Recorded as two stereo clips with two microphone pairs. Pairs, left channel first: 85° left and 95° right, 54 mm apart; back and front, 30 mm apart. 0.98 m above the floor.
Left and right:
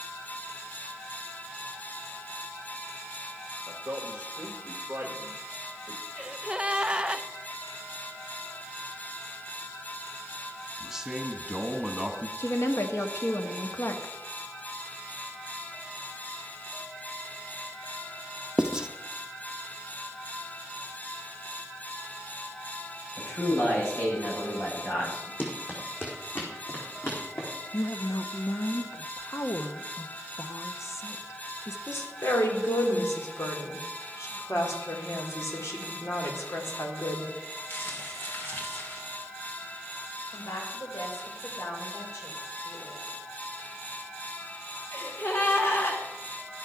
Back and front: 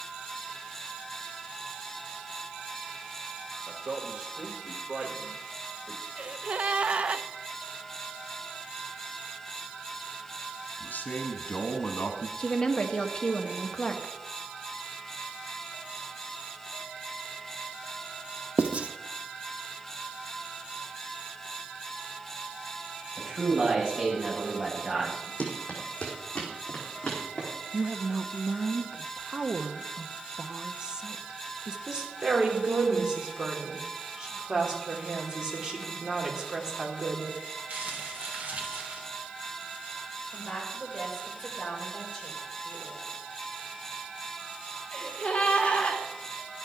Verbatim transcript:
I felt distinctly frightened. The same dome and up. She remembered the old pew woman and clerk. A true lie is hated not only by the gods. You have not learned the power of far sight. Is this very good, Missus Burton? She clasped her hands as if she could not express how good. Come back to the desk and sit down in that chair.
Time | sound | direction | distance
3.7 | a man speaking | 45° right | 1.8 m
6.2 | a gasp | 25° right | 0.6 m
10.8 | a man speaking | 175° right | 1.2 m
12.4 | a woman speaking | 115° left | 1.4 m
18.6 | writing | 25° right | 0.6 m
23.2 | a man speaking | 65° left | 7 m
25.4 | running footsteps | 140° left | 3.5 m
27.7 | a woman speaking | 65° left | 0.9 m
31.9 | a woman speaking | 65° left | 3 m
37.7 | crumpling | 35° left | 3 m
40.3 | a woman speaking | 105° left | 3.5 m
44.9 | a gasp | 130° left | 2.5 m